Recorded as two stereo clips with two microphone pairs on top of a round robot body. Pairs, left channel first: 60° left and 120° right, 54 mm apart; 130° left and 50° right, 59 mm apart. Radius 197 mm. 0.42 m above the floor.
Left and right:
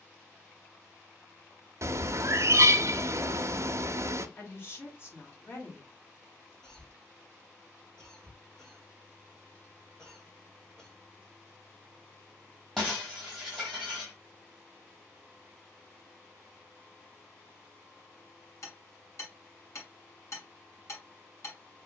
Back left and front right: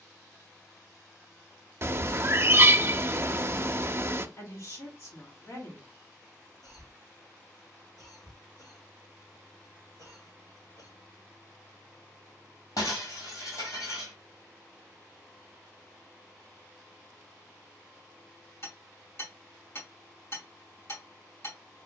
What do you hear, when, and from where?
1.8 s a bird: 90° right, 0.6 m
4.4 s a woman speaking: 90° left, 2.5 m
6.6 s a cough: 130° left, 2.5 m
12.8 s breaking glass: 145° left, 1.1 m
18.6 s hammering: 80° left, 2.5 m